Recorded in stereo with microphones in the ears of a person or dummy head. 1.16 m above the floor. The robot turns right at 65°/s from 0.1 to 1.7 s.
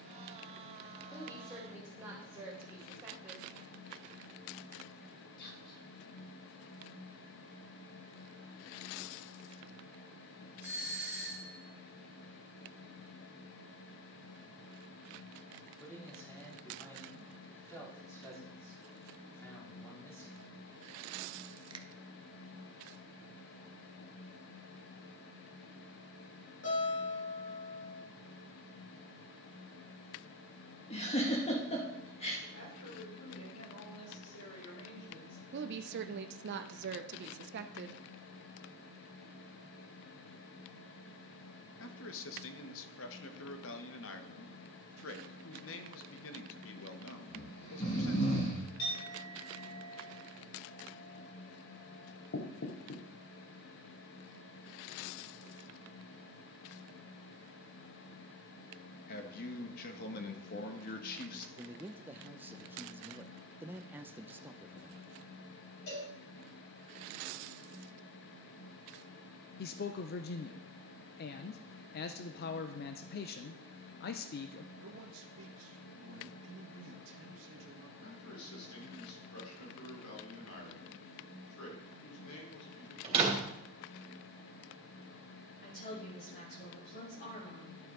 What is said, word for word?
Movie certainly does not deserve to be suspected. Putting his hand behind him, he felt its presence, found one missing. Willoughby certainly does not deserve to be suspected. After assisting in the suppression of the rebellion in Ireland, Drake, whose name was beginning to be well known, was presented. Have you gentlemen informed your chiefs? When they went to the house of the king's miller, the man asked them to stop there for a minute. He spoke of Virginia, and, as to the power of emancipation, I speak of... No one speaks or in any way attempts to interrupt. After assisting in the suppression of the rebellion in Ireland, Drake, whose name was beginning... I tell you, Miss Maxwell, the plums are mine.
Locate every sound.
1.1 s a woman speaking: 155° left, 4.5 m; by 3.5 s 165° right, 4.5 m
5.4 s whispering: 55° left (ahead or behind), 2.5 m
10.6 s a doorbell: 15° right (ahead or behind), 3.5 m
15.8 s a man speaking: 10° left (ahead or behind), 3.5 m
21.7 s a finger snap: 30° right (ahead or behind), 0.6 m
26.6 s a guitar: 60° left (ahead or behind), 6.5 m
30.9 s a giggle: 30° left (ahead or behind), 2 m
32.5 s a woman speaking: 85° left, 4 m
35.5 s a woman speaking: 65° right (ahead or behind), 0.9 m
41.8 s a man speaking: 70° left (ahead or behind), 1.2 m
47.3 s snoring: 55° left (ahead or behind), 6 m
48.8 s a clink: 80° left, 5.5 m
52.3 s knocking: 60° left (ahead or behind), 0.9 m
59.1 s a man speaking: 50° left (ahead or behind), 1.4 m
61.6 s a man speaking: 15° right (ahead or behind), 0.6 m
65.9 s a cowbell: 65° left (ahead or behind), 5 m
69.6 s a man speaking: 45° left (ahead or behind), 0.5 m
74.8 s a man speaking: 65° right (ahead or behind), 1.5 m
78.0 s a man speaking: 80° left, 3 m
83.0 s a door slam: 30° right (ahead or behind), 3 m
85.6 s a woman speaking: 45° left (ahead or behind), 6.5 m